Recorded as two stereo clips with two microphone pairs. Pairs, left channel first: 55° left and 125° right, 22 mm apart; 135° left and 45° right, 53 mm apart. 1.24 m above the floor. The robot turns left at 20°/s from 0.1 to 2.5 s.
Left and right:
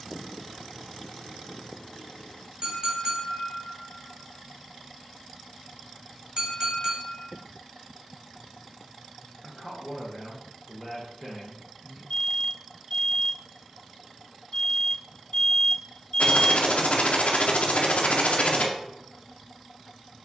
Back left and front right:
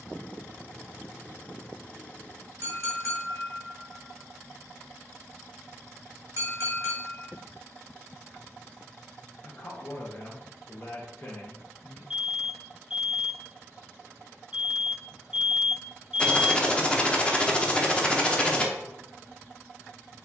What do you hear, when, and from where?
2.6 s a clink: 85° right, 1.6 m
9.4 s a man speaking: 165° left, 0.6 m
12.1 s an alarm: 20° left, 0.6 m
16.2 s typing on a keyboard: 60° left, 0.6 m